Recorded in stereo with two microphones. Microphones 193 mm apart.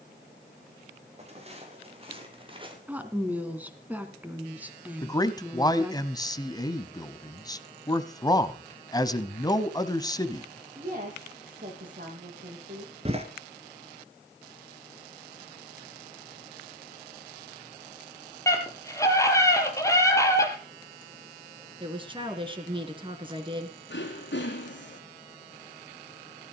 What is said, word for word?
Cotton mills, factories, and the great Y M C A buildings were thronged as in no other city. Yes, said the Sahel. It was childish of me to talk as I did.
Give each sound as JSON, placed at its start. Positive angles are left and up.
{"t": 1.2, "sound": "footsteps", "side_deg": -35, "distance_m": 6.0}
{"t": 2.9, "sound": "a woman speaking", "side_deg": -10, "distance_m": 2.5}
{"t": 5.0, "sound": "a man speaking", "side_deg": 20, "distance_m": 1.2}
{"t": 10.8, "sound": "a woman speaking", "side_deg": -50, "distance_m": 8.0}
{"t": 13.1, "sound": "a door slam", "side_deg": -35, "distance_m": 2.0}
{"t": 18.5, "sound": "a scream", "side_deg": 15, "distance_m": 5.0}
{"t": 21.8, "sound": "a woman speaking", "side_deg": -30, "distance_m": 2.5}
{"t": 23.9, "sound": "throat clearing", "side_deg": 85, "distance_m": 3.5}